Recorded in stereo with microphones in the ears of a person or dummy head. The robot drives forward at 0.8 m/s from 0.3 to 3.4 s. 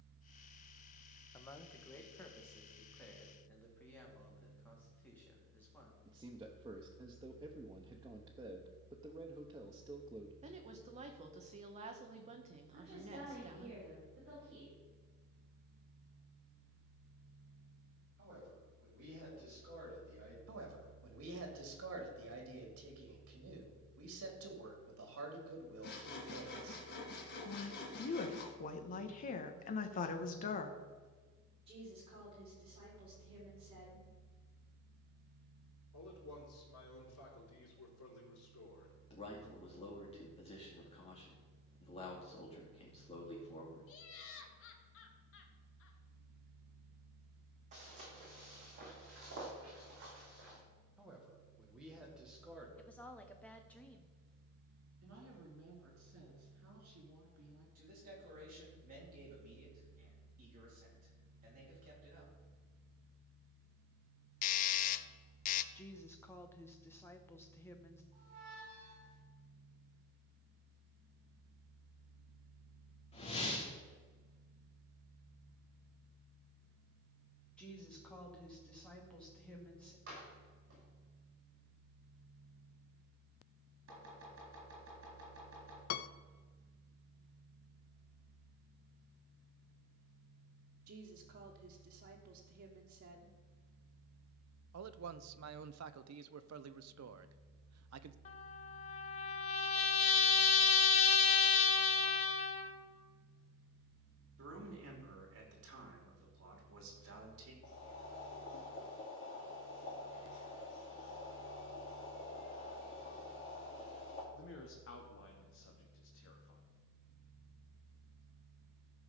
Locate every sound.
1.3 s a man speaking: 10° left (ahead or behind), 0.9 m; by 6.0 s 5° left (ahead or behind), 2.5 m
6.0 s a man speaking: 15° right (ahead or behind), 0.9 m
10.4 s a woman speaking: 40° right (ahead or behind), 1.1 m
12.7 s a woman speaking: 50° right (ahead or behind), 4.5 m
18.2 s a man speaking: 50° right (ahead or behind), 6 m
20.5 s a man speaking: 80° right, 2.5 m
25.8 s sawing: 60° left (ahead or behind), 1.8 m
27.4 s a woman speaking: 35° left (ahead or behind), 0.9 m
31.7 s a woman speaking: 35° right (ahead or behind), 5 m
35.9 s a man speaking: 75° left (ahead or behind), 4 m
39.1 s a man speaking: 25° left (ahead or behind), 2.5 m
43.9 s laughter: 80° left, 1.9 m
47.7 s footsteps: 40° right (ahead or behind), 4 m; by 50.6 s 65° right (ahead or behind), 5.5 m
51.0 s a man speaking: 10° right (ahead or behind), 1.7 m
52.8 s a woman speaking: centre (ahead or behind), 1.0 m
55.0 s a woman speaking: 80° right, 4 m
57.8 s a man speaking: 45° right (ahead or behind), 3.5 m
64.4 s a doorbell: 50° left (ahead or behind), 0.5 m
65.8 s a woman speaking: 5° left (ahead or behind), 0.8 m
68.1 s a squeak: 40° right (ahead or behind), 5.5 m
73.1 s a whoosh: 25° left (ahead or behind), 1.8 m
77.6 s a woman speaking: centre (ahead or behind), 2 m
80.1 s a door slam: 70° right (ahead or behind), 5 m
83.9 s chopping: 65° right (ahead or behind), 3.5 m
85.9 s a piano: 60° left (ahead or behind), 0.5 m
90.9 s a woman speaking: 60° right (ahead or behind), 1.2 m
94.7 s a man speaking: 85° right, 0.6 m
98.2 s a trumpet: 40° left (ahead or behind), 1.0 m
104.4 s a man speaking: 75° right (ahead or behind), 2.5 m
107.6 s boiling: 35° left (ahead or behind), 2.5 m
114.3 s a man speaking: 55° left (ahead or behind), 1.1 m